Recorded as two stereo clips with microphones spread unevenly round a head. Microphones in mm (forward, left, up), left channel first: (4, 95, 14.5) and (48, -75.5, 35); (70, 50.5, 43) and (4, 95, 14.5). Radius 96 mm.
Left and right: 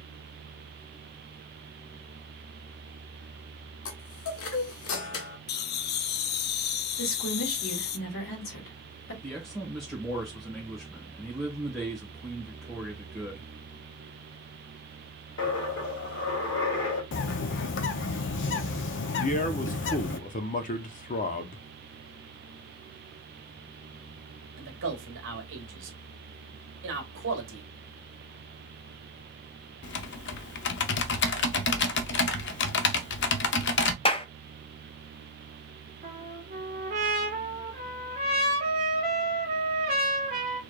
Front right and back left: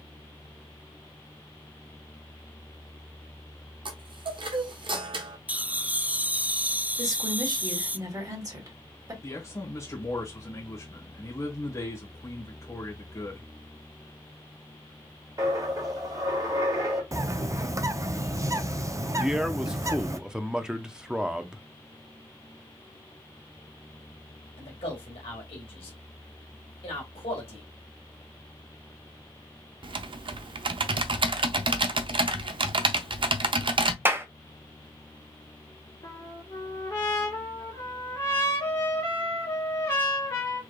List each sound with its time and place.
3.9 s a chime: 120° left, 1.1 m
5.5 s laughter: 75° left, 0.6 m
7.0 s a woman speaking: 100° left, 2.5 m
9.2 s a man speaking: 15° left, 1.4 m
15.4 s a dropped coin: 95° left, 2.5 m
17.1 s a bird: 85° left, 0.6 m
19.2 s a man speaking: 55° left, 0.7 m
24.6 s a man speaking: 65° right, 1.4 m
29.8 s typing on a keyboard: 135° left, 0.5 m
34.0 s a clap: 70° left, 0.5 m
36.0 s a trumpet: 50° right, 1.7 m